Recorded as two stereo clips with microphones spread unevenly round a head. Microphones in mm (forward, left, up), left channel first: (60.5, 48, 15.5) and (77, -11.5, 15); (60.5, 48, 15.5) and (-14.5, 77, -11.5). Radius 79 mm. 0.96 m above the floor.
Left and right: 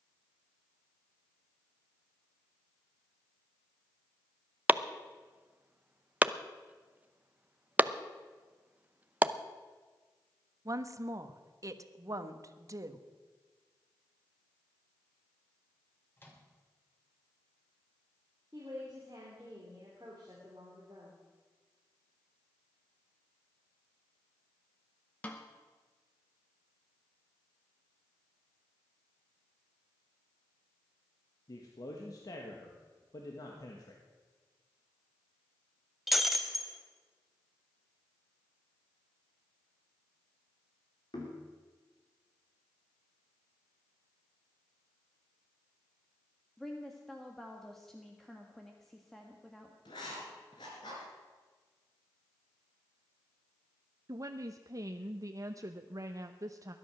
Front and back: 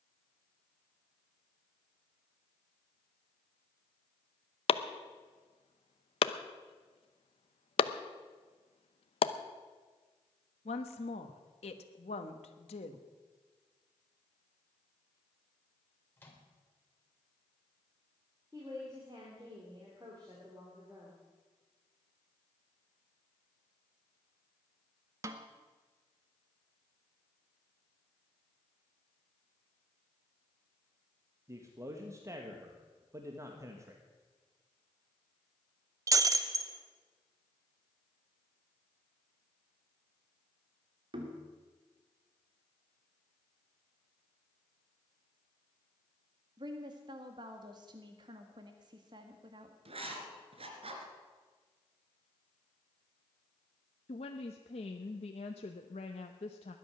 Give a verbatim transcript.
Once more, it won't do. He waved his hand gaily and approached us along the row. The explosion staggered her, but did not penetrate. Bring this fellow Baldos to me, Colonel Quinnox, he said, without... To Wendy's pain, the answer that rang out this time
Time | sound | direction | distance
4.7 | chopping | 10° right | 0.7 m
10.7 | a woman speaking | 40° right | 1.3 m
16.2 | a microwave | 50° left | 4 m
18.5 | a woman speaking | 135° right | 2.5 m
25.2 | a snare drum | 175° left | 0.9 m
31.5 | a man speaking | 130° left | 1.5 m
36.1 | breaking glass | 160° right | 0.7 m
41.1 | knocking | 150° left | 2.5 m
46.6 | a woman speaking | 170° right | 1.7 m
49.9 | writing | 150° left | 2.5 m
54.1 | a woman speaking | 50° right | 0.7 m